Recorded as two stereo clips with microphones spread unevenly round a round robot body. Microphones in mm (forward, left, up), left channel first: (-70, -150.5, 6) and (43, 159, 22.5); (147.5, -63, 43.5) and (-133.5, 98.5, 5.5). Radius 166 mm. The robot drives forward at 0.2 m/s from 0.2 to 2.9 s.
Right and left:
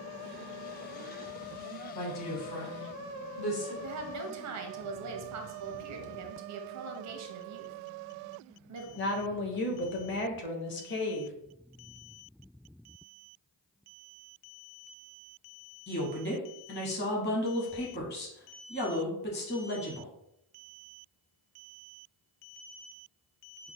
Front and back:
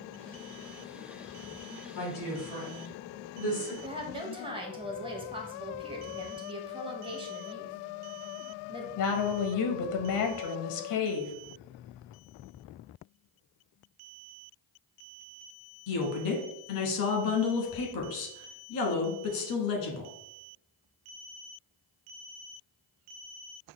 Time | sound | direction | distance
1.9 | a woman speaking | 90° right | 2 m
3.8 | a woman speaking | 90° left | 0.7 m
9.0 | a woman speaking | 60° right | 0.7 m
15.9 | a woman speaking | 55° right | 1.1 m